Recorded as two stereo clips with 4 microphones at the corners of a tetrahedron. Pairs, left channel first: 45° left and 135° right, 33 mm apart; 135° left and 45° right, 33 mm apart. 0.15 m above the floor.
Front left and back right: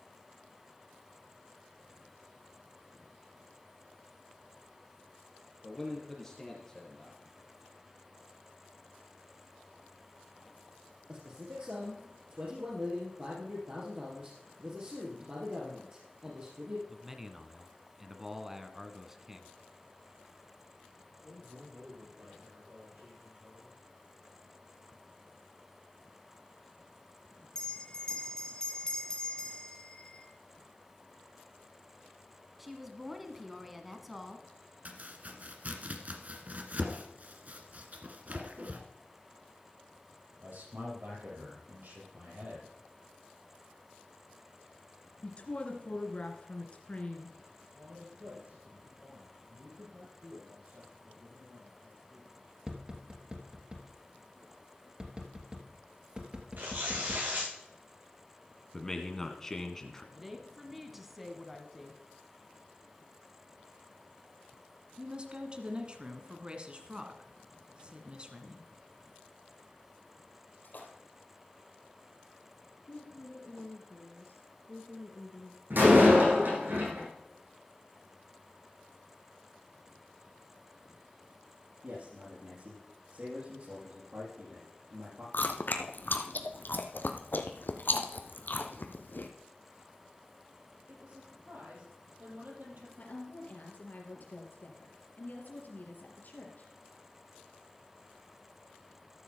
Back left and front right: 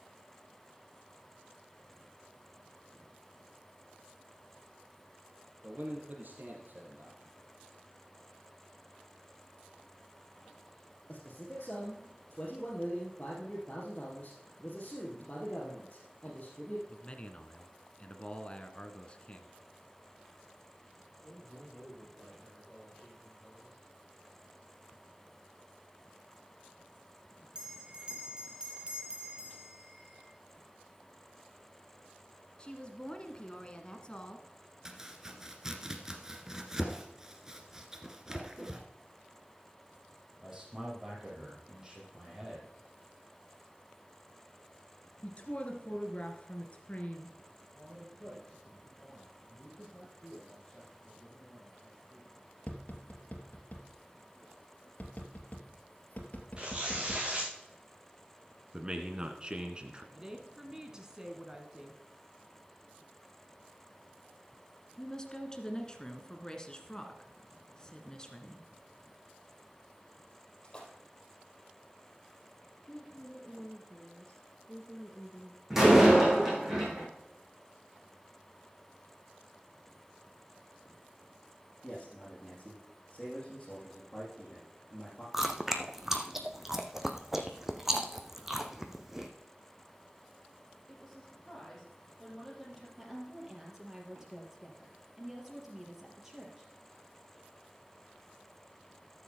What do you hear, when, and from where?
5.6 s a man speaking: 30° right, 4.5 m
11.1 s a man speaking: 165° right, 3 m
16.9 s a man speaking: 155° left, 1.2 m
21.2 s a man speaking: 155° right, 7.5 m
27.6 s a bell: 5° right, 1.8 m
32.6 s a woman speaking: 150° left, 1.2 m
34.9 s chopping: 115° right, 1.6 m
40.4 s a man speaking: 125° right, 6.5 m
45.2 s a woman speaking: 90° left, 1.9 m
47.8 s a man speaking: 160° right, 4 m
52.7 s tapping: 170° left, 2.5 m
56.6 s tearing paper: 110° right, 3.5 m
58.7 s a man speaking: 15° right, 1.3 m
60.1 s a woman speaking: 60° right, 1.4 m
65.0 s a woman speaking: 170° right, 1.6 m
70.6 s a splash: 70° left, 3.5 m
72.9 s a woman speaking: 70° left, 2.5 m
75.7 s a door slam: 130° right, 6.5 m
81.8 s a man speaking: 160° right, 5.5 m
85.3 s chewing: 30° left, 1.2 m
90.9 s a woman speaking: 140° right, 5 m
93.0 s a woman speaking: 30° left, 3.5 m